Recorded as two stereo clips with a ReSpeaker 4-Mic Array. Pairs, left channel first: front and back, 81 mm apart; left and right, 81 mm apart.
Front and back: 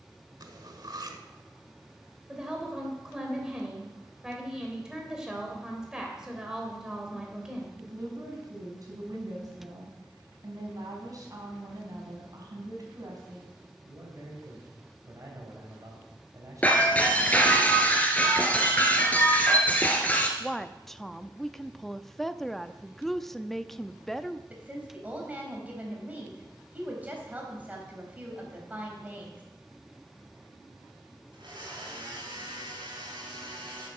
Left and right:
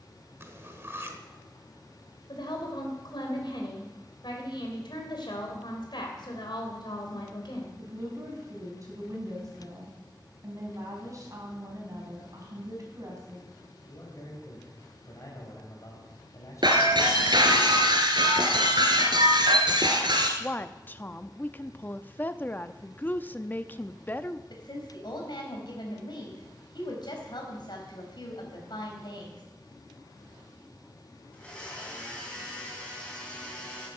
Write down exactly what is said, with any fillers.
With the help of Uncle Clem and Henny, Raggedy Andy turned the shell upon its back so that all of the dolls might look in. The bluebird flew to the windowsill, and they lavished on one another a hundred caresses. You are very rude, but I know what I'm about, and I shall... Why, Tom, we can pull a feather out of a goose and make him better. But since the old man had given him leave, he would just help himself to a few of the fine things.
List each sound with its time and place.
0.4 s cutlery clinking: 150° right, 1.4 m
2.3 s a woman speaking: 100° left, 3.5 m
7.8 s a woman speaking: 140° right, 4.5 m
13.8 s a man speaking: 135° left, 4.5 m
16.6 s breaking glass: 70° right, 1.9 m
20.4 s a woman speaking: 80° left, 0.5 m
24.5 s a woman speaking: 110° left, 4 m
31.3 s a blender: 165° left, 5 m